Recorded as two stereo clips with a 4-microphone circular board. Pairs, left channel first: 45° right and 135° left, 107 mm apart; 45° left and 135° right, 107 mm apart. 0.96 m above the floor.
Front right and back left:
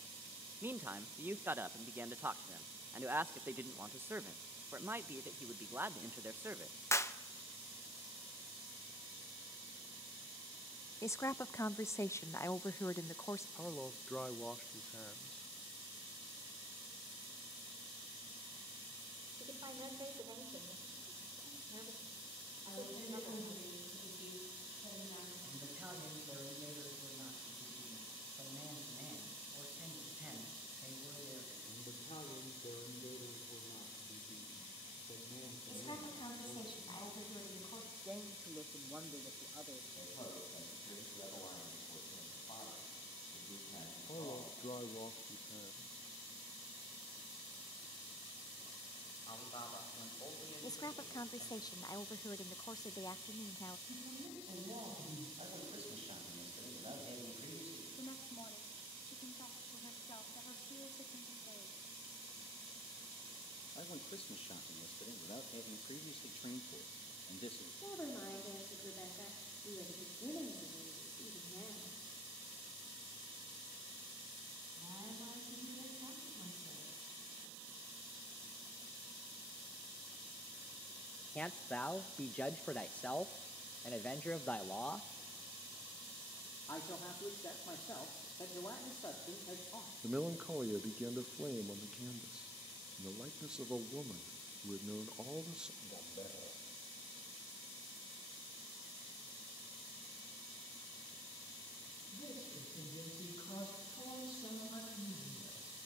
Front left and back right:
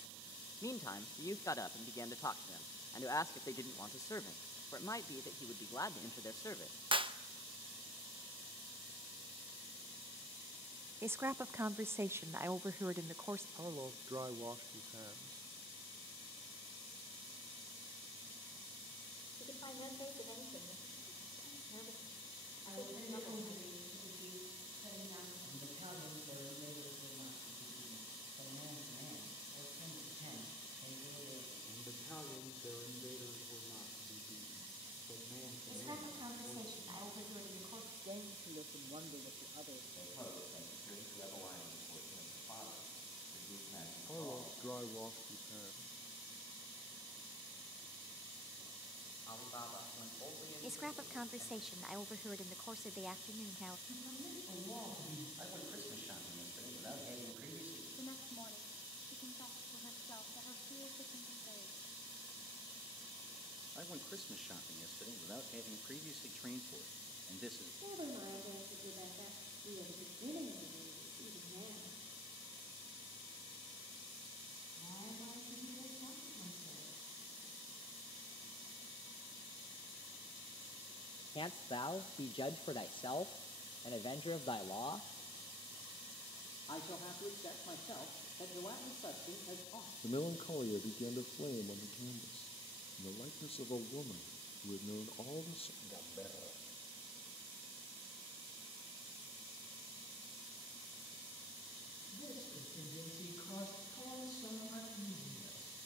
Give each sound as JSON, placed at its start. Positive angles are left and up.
{"t": 0.6, "sound": "a man speaking", "azimuth_deg": 80, "distance_m": 0.6}
{"t": 6.9, "sound": "a clap", "azimuth_deg": -105, "distance_m": 0.7}
{"t": 11.0, "sound": "a woman speaking", "azimuth_deg": -85, "distance_m": 0.5}
{"t": 13.6, "sound": "a man speaking", "azimuth_deg": -125, "distance_m": 0.5}
{"t": 19.4, "sound": "a woman speaking", "azimuth_deg": 90, "distance_m": 3.0}
{"t": 22.7, "sound": "a woman speaking", "azimuth_deg": -80, "distance_m": 6.5}
{"t": 25.4, "sound": "a man speaking", "azimuth_deg": -150, "distance_m": 6.0}
{"t": 31.6, "sound": "a man speaking", "azimuth_deg": -30, "distance_m": 3.0}
{"t": 35.7, "sound": "a woman speaking", "azimuth_deg": -85, "distance_m": 7.0}
{"t": 38.0, "sound": "a man speaking", "azimuth_deg": -140, "distance_m": 1.2}
{"t": 40.0, "sound": "a man speaking", "azimuth_deg": -15, "distance_m": 7.0}
{"t": 44.1, "sound": "a man speaking", "azimuth_deg": -30, "distance_m": 0.7}
{"t": 49.3, "sound": "a man speaking", "azimuth_deg": -10, "distance_m": 6.0}
{"t": 50.6, "sound": "a woman speaking", "azimuth_deg": -50, "distance_m": 0.6}
{"t": 53.9, "sound": "a man speaking", "azimuth_deg": 140, "distance_m": 5.5}
{"t": 55.4, "sound": "a man speaking", "azimuth_deg": 150, "distance_m": 7.5}
{"t": 58.0, "sound": "a woman speaking", "azimuth_deg": -5, "distance_m": 1.9}
{"t": 63.8, "sound": "a man speaking", "azimuth_deg": -45, "distance_m": 1.2}
{"t": 67.8, "sound": "a woman speaking", "azimuth_deg": -110, "distance_m": 2.5}
{"t": 74.8, "sound": "a woman speaking", "azimuth_deg": 80, "distance_m": 8.0}
{"t": 81.3, "sound": "a man speaking", "azimuth_deg": 30, "distance_m": 0.5}
{"t": 86.7, "sound": "a man speaking", "azimuth_deg": 10, "distance_m": 1.9}
{"t": 90.0, "sound": "a man speaking", "azimuth_deg": 50, "distance_m": 1.0}
{"t": 95.8, "sound": "a man speaking", "azimuth_deg": -25, "distance_m": 1.7}
{"t": 102.1, "sound": "a man speaking", "azimuth_deg": -5, "distance_m": 10.0}